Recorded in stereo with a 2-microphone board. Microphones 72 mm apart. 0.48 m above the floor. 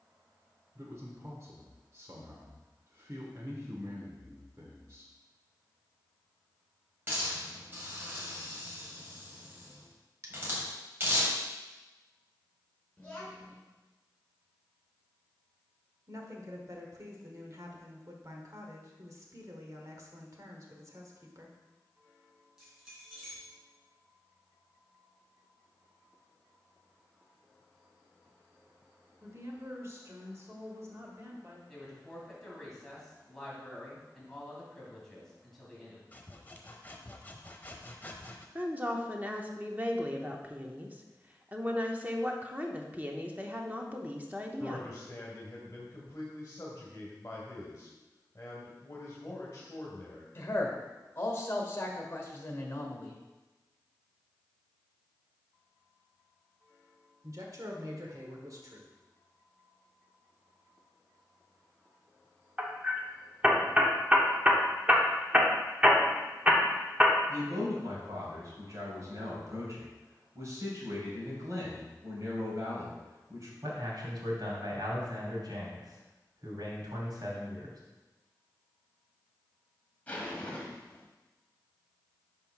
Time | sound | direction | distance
0.8 | a man speaking | 45° right (ahead or behind) | 1.3 m
7.1 | a hiss | 30° right (ahead or behind) | 3 m
10.2 | cutlery clinking | 50° right (ahead or behind) | 1.0 m
13.0 | a child speaking | 20° left (ahead or behind) | 3 m
16.1 | a woman speaking | 45° right (ahead or behind) | 1.3 m
22.6 | keys jangling | 10° right (ahead or behind) | 3 m
29.2 | a woman speaking | 40° right (ahead or behind) | 1.4 m
31.7 | a woman speaking | 5° left (ahead or behind) | 3 m
36.1 | sawing | 25° left (ahead or behind) | 0.8 m
38.5 | a woman speaking | 20° right (ahead or behind) | 0.7 m
44.6 | a man speaking | 35° left (ahead or behind) | 1.9 m
50.4 | a man speaking | 35° left (ahead or behind) | 1.6 m
57.2 | a man speaking | 50° right (ahead or behind) | 1.4 m
62.6 | hammering | 20° right (ahead or behind) | 0.9 m
67.3 | a man speaking | 50° right (ahead or behind) | 3 m
73.6 | a man speaking | 75° right (ahead or behind) | 2.5 m
80.1 | a zipper | 20° left (ahead or behind) | 1.4 m